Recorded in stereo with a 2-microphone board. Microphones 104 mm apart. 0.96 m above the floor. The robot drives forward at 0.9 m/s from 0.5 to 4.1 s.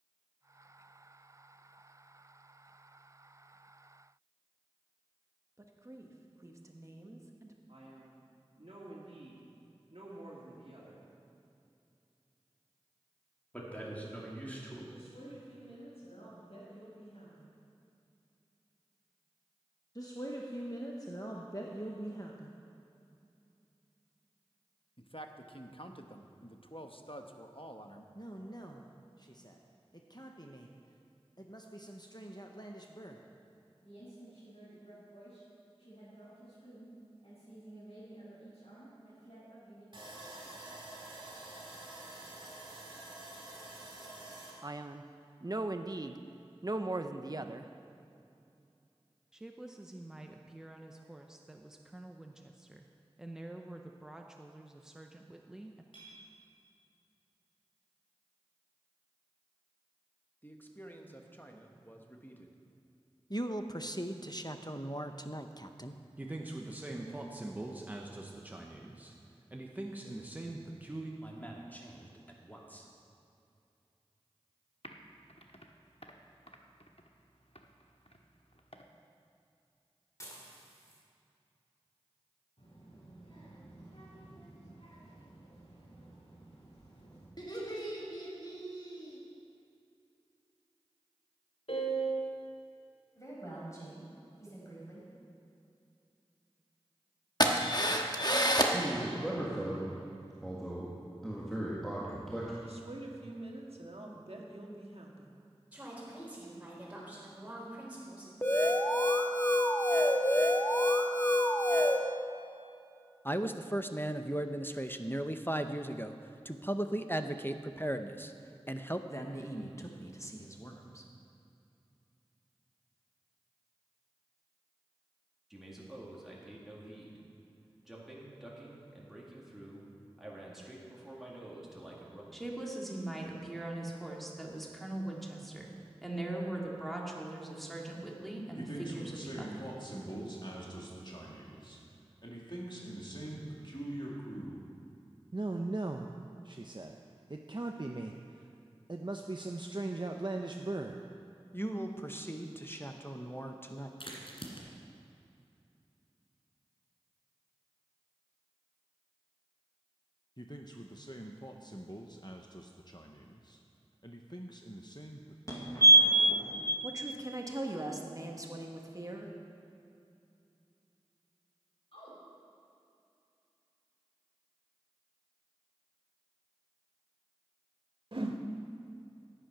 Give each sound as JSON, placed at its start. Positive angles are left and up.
{"t": 5.6, "sound": "a woman speaking", "side_deg": -30, "distance_m": 1.3}
{"t": 7.7, "sound": "a man speaking", "side_deg": -65, "distance_m": 2.0}
{"t": 13.5, "sound": "a man speaking", "side_deg": 15, "distance_m": 2.5}
{"t": 14.9, "sound": "a woman speaking", "side_deg": 75, "distance_m": 5.5}
{"t": 19.9, "sound": "a woman speaking", "side_deg": 35, "distance_m": 0.9}
{"t": 25.0, "sound": "a man speaking", "side_deg": 60, "distance_m": 0.8}
{"t": 28.1, "sound": "a man speaking", "side_deg": 40, "distance_m": 0.8}
{"t": 33.8, "sound": "a woman speaking", "side_deg": 65, "distance_m": 5.5}
{"t": 39.9, "sound": "sawing", "side_deg": -50, "distance_m": 3.5}
{"t": 44.6, "sound": "a man speaking", "side_deg": -40, "distance_m": 0.6}
{"t": 49.3, "sound": "a woman speaking", "side_deg": -5, "distance_m": 0.6}
{"t": 55.9, "sound": "a clink", "side_deg": 60, "distance_m": 4.0}
{"t": 60.4, "sound": "a man speaking", "side_deg": 20, "distance_m": 1.2}
{"t": 63.3, "sound": "a man speaking", "side_deg": 40, "distance_m": 0.6}
{"t": 66.2, "sound": "a man speaking", "side_deg": -15, "distance_m": 0.9}
{"t": 71.2, "sound": "a man speaking", "side_deg": 15, "distance_m": 1.8}
{"t": 74.8, "sound": "typing on a keyboard", "side_deg": 70, "distance_m": 0.9}
{"t": 80.2, "sound": "dishes clattering", "side_deg": 30, "distance_m": 2.5}
{"t": 82.6, "sound": "a child speaking", "side_deg": 75, "distance_m": 5.5}
{"t": 87.4, "sound": "laughter", "side_deg": 40, "distance_m": 2.0}
{"t": 91.7, "sound": "a piano", "side_deg": 75, "distance_m": 1.7}
{"t": 93.2, "sound": "a woman speaking", "side_deg": 30, "distance_m": 4.5}
{"t": 97.4, "sound": "a drill", "side_deg": 40, "distance_m": 1.0}
{"t": 98.7, "sound": "a man speaking", "side_deg": 5, "distance_m": 1.6}
{"t": 102.6, "sound": "a woman speaking", "side_deg": -75, "distance_m": 1.6}
{"t": 105.7, "sound": "a woman speaking", "side_deg": -15, "distance_m": 4.0}
{"t": 108.4, "sound": "an alarm", "side_deg": 20, "distance_m": 0.8}
{"t": 113.2, "sound": "a man speaking", "side_deg": 20, "distance_m": 0.5}
{"t": 119.1, "sound": "a man speaking", "side_deg": 30, "distance_m": 1.2}
{"t": 125.5, "sound": "a man speaking", "side_deg": -5, "distance_m": 2.0}
{"t": 132.3, "sound": "a woman speaking", "side_deg": 0, "distance_m": 1.9}
{"t": 138.6, "sound": "a man speaking", "side_deg": 50, "distance_m": 2.0}
{"t": 145.3, "sound": "a man speaking", "side_deg": -50, "distance_m": 0.6}
{"t": 151.5, "sound": "a man speaking", "side_deg": 20, "distance_m": 0.9}
{"t": 154.0, "sound": "a crack", "side_deg": 60, "distance_m": 2.0}
{"t": 160.4, "sound": "a man speaking", "side_deg": 45, "distance_m": 0.6}
{"t": 165.5, "sound": "a fire alarm", "side_deg": 35, "distance_m": 1.9}
{"t": 166.8, "sound": "a woman speaking", "side_deg": -35, "distance_m": 1.3}
{"t": 171.9, "sound": "a woman speaking", "side_deg": 65, "distance_m": 5.0}
{"t": 178.1, "sound": "a whoosh", "side_deg": -55, "distance_m": 1.0}